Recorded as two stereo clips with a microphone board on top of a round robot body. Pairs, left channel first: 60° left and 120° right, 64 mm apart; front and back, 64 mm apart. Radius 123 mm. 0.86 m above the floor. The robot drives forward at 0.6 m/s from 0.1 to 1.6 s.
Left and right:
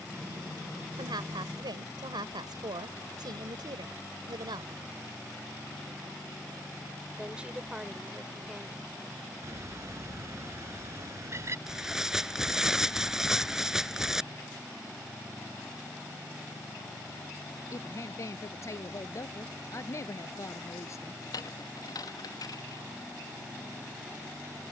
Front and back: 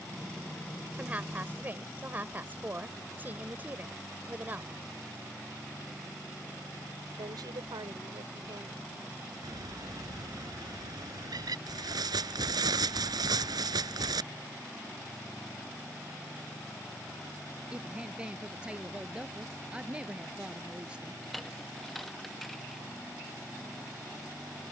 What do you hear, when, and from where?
1.0 s a woman speaking: 110° right; by 4.8 s 115° right
7.1 s a woman speaking: 165° left
9.4 s a bird: 165° right
11.7 s tearing paper: 160° left
17.7 s a woman speaking: 105° left
21.2 s a dropped coin: 85° left